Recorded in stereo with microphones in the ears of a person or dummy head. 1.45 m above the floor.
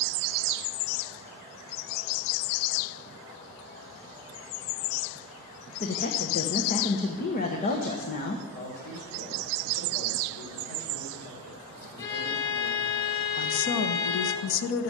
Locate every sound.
5.8 s a woman speaking: 45° left (ahead or behind), 1.2 m
8.5 s a man speaking: 85° left, 4.5 m
12.0 s a violin: 55° left (ahead or behind), 2 m
13.4 s a woman speaking: 80° left, 1.1 m